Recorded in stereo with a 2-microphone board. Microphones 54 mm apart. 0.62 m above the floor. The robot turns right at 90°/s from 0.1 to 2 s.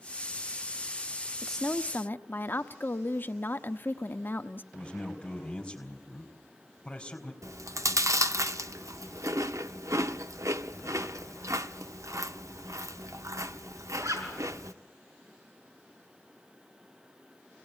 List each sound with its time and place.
1.4 s a woman speaking: straight ahead, 0.8 m; by 4.6 s 50° left, 0.8 m
4.7 s a man speaking: 15° left (ahead or behind), 4.5 m
7.4 s chewing: 70° right (ahead or behind), 0.6 m
14.0 s a zipper: 70° right (ahead or behind), 5.5 m